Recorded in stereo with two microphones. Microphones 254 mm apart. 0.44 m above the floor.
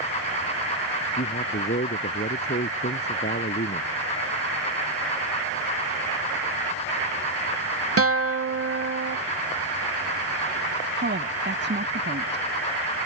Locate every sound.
1.2 s a man speaking: 40° left (ahead or behind)
8.0 s a guitar: 60° right (ahead or behind)
11.0 s a woman speaking: 40° right (ahead or behind)